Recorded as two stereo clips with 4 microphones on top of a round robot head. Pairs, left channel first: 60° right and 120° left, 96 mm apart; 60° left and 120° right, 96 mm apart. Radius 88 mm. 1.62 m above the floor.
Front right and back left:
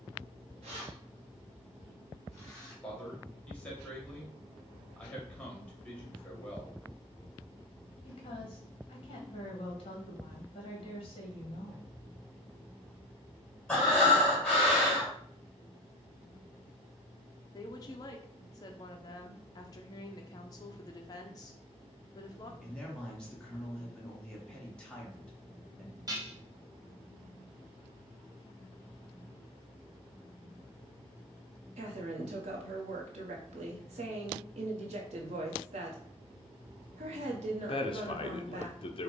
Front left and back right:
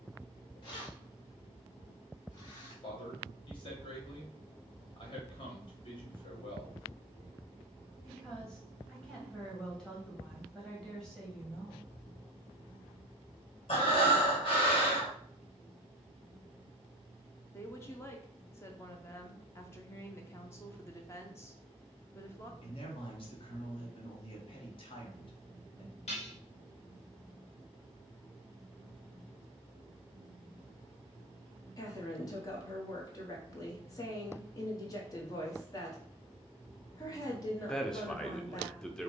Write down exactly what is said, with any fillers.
Father, he said gravely, I have come to bid you farewell. Because I can't very well tell you why, but I dare say you know. Say what you like, said one of them, after hearing the counsel for the defense. But if Locke... In their minds, the colonel had been only a petty tyrant. And... Catherine took up her work directly, saying in a dejected voice that her head did not... That is highly likely that there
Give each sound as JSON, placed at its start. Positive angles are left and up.
{"t": 0.6, "sound": "keys jangling", "azimuth_deg": 105, "distance_m": 1.5}
{"t": 2.8, "sound": "a man speaking", "azimuth_deg": 20, "distance_m": 1.8}
{"t": 8.0, "sound": "a woman speaking", "azimuth_deg": -25, "distance_m": 1.6}
{"t": 13.7, "sound": "breathing", "azimuth_deg": 20, "distance_m": 1.7}
{"t": 17.5, "sound": "a woman speaking", "azimuth_deg": -5, "distance_m": 0.6}
{"t": 22.6, "sound": "a man speaking", "azimuth_deg": 25, "distance_m": 1.4}
{"t": 26.1, "sound": "dishes clattering", "azimuth_deg": 70, "distance_m": 0.8}
{"t": 31.8, "sound": "a woman speaking", "azimuth_deg": 115, "distance_m": 1.0}
{"t": 37.7, "sound": "a man speaking", "azimuth_deg": -25, "distance_m": 0.7}